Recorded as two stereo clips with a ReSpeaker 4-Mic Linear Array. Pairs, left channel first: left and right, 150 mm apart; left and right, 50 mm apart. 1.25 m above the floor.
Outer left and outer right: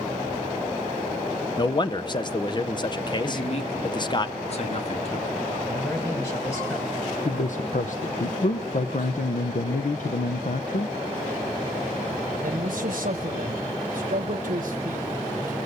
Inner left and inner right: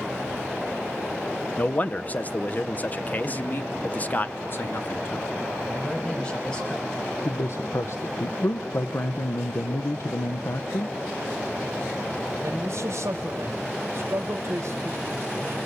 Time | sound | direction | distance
1.6 | a man speaking | 30° left (ahead or behind) | 0.6 m
3.3 | a man speaking | 45° left (ahead or behind) | 1.6 m
5.7 | a man speaking | 20° left (ahead or behind) | 4 m
7.2 | a man speaking | 60° left (ahead or behind) | 0.7 m
12.4 | a man speaking | 80° right | 0.9 m